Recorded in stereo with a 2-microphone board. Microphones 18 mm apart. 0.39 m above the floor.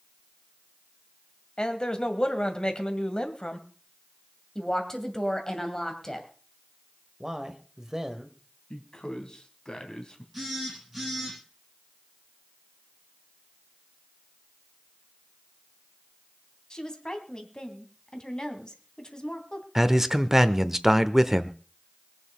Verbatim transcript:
And there's no wood around to make him a new limb from. He walked to the door and unlocked it. Why, then? Because that is... She was frightfully thin, and her nose, which was more hooked... And his companions died with him.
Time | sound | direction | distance
1.6 | a man speaking | 40° left (ahead or behind) | 1.8 m
4.5 | a woman speaking | 20° left (ahead or behind) | 2.5 m
7.2 | a man speaking | 25° right (ahead or behind) | 1.9 m
8.7 | a man speaking | 40° left (ahead or behind) | 3 m
10.3 | a phone buzzing | 5° right (ahead or behind) | 9 m
16.7 | a woman speaking | 40° left (ahead or behind) | 2.5 m
19.8 | a man speaking | 20° right (ahead or behind) | 0.8 m